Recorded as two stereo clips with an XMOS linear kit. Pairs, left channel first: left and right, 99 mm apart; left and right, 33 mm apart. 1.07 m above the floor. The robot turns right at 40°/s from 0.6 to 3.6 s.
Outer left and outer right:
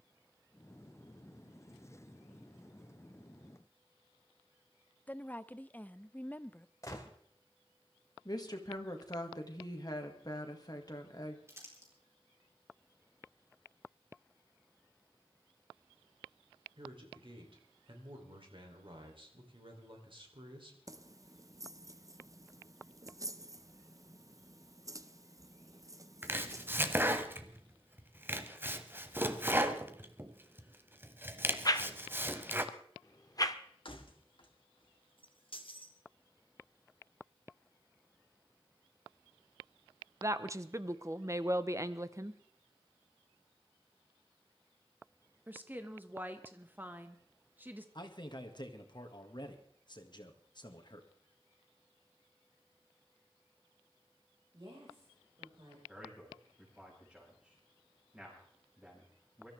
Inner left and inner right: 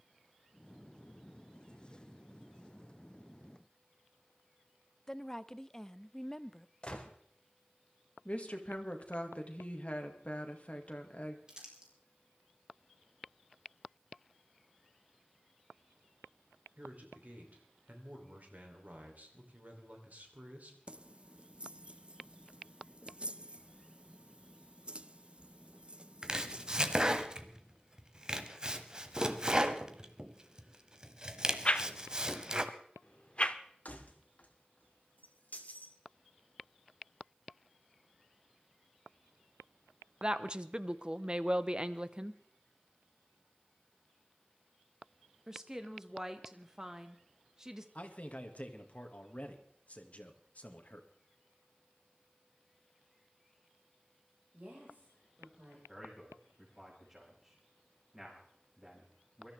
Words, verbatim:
Then Raggedy Ann remembered. Mister Pembroke thought that he had a bad effect on Egg. Carriage at the gate, and Mortimer's van arrives, looking rather like a spruce. That which is biblical may well be Anglican. Her skin was white and fine. She just... I think I have taken a part already, said Joe, somewhat hurt. Yes, replied... Very good, replied the judge. Now, then, which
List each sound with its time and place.
5.1 s a woman speaking: 15° left (ahead or behind), 0.6 m
6.8 s a gunshot: 35° left (ahead or behind), 2.0 m
8.2 s a woman speaking: 40° left (ahead or behind), 1.8 m
11.5 s crumpling: 30° right (ahead or behind), 3.5 m
16.8 s a man speaking: 60° right (ahead or behind), 3 m
20.9 s keys jangling: 35° right (ahead or behind), 0.5 m
26.2 s chopping: 20° right (ahead or behind), 1.0 m
31.6 s a whoosh: 40° left (ahead or behind), 0.8 m
33.9 s keys jangling: 60° left (ahead or behind), 1.7 m
40.2 s a woman speaking: 30° right (ahead or behind), 0.8 m
45.5 s a woman speaking: 20° right (ahead or behind), 1.4 m
48.0 s a man speaking: 50° left (ahead or behind), 1.7 m
54.5 s a woman speaking: 45° right (ahead or behind), 5 m
55.9 s a man speaking: 10° right (ahead or behind), 5 m